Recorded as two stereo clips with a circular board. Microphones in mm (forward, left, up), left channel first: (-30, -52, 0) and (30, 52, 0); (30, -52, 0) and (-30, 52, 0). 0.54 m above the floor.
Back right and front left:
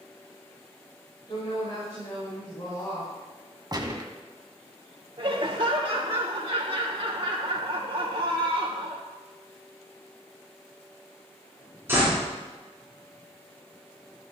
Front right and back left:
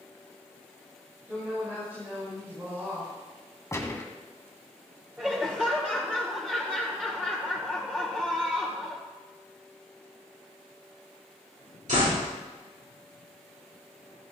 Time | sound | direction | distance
1.3 | a woman speaking | 165° right | 5 m
3.7 | a gunshot | 5° left | 1.4 m
5.2 | laughter | 40° left | 1.4 m
11.9 | a door slam | 130° left | 6 m